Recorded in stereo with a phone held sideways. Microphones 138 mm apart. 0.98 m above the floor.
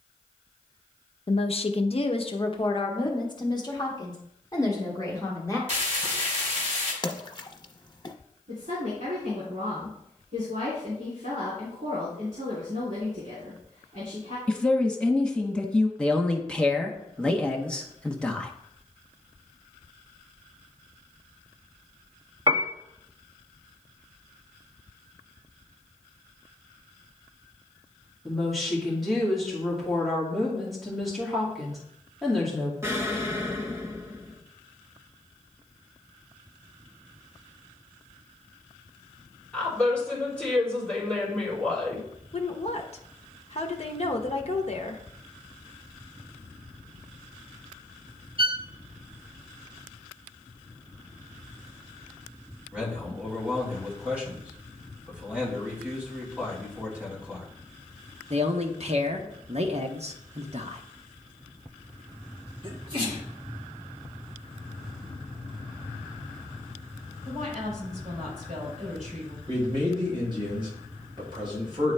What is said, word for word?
The most she can do is to report our movements to Mister Hopkins, and there's no great harm in that. But suddenly everything went wrong. His wife and he fell out and quarreled until there was no living together, and she had... If there is anything that you... They only pair, lay eggs, and die. The most she can do is to report our movements to Mister Hopkins, and there's no... I burst into tears as they led me away. Wouldn't what? How did they know that I go there? Redhelm overwhelmed him with questions, but Philander refused to reply before ten o'clock. They only pair, lay eggs, and die. The White Allisons will not spell irretrievable. We made the Indians a present first.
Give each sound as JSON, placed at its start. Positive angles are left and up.
{"t": 1.3, "sound": "a woman speaking", "side_deg": 40, "distance_m": 0.6}
{"t": 5.7, "sound": "frying", "side_deg": -60, "distance_m": 3.0}
{"t": 7.0, "sound": "a splash", "side_deg": 30, "distance_m": 0.8}
{"t": 8.5, "sound": "a woman speaking", "side_deg": -65, "distance_m": 3.0}
{"t": 14.5, "sound": "a woman speaking", "side_deg": 5, "distance_m": 1.1}
{"t": 16.0, "sound": "a man speaking", "side_deg": 10, "distance_m": 1.0}
{"t": 22.5, "sound": "a piano", "side_deg": -40, "distance_m": 0.6}
{"t": 28.2, "sound": "a woman speaking", "side_deg": 0, "distance_m": 2.0}
{"t": 32.8, "sound": "an explosion", "side_deg": -20, "distance_m": 1.2}
{"t": 39.5, "sound": "a woman speaking", "side_deg": 10, "distance_m": 3.0}
{"t": 42.3, "sound": "a woman speaking", "side_deg": 50, "distance_m": 0.9}
{"t": 48.4, "sound": "a violin", "side_deg": -40, "distance_m": 0.6}
{"t": 52.7, "sound": "a man speaking", "side_deg": -10, "distance_m": 3.0}
{"t": 58.3, "sound": "a man speaking", "side_deg": -50, "distance_m": 0.9}
{"t": 62.6, "sound": "a sneeze", "side_deg": -40, "distance_m": 2.5}
{"t": 67.2, "sound": "a woman speaking", "side_deg": -55, "distance_m": 3.5}
{"t": 69.5, "sound": "a man speaking", "side_deg": -35, "distance_m": 4.0}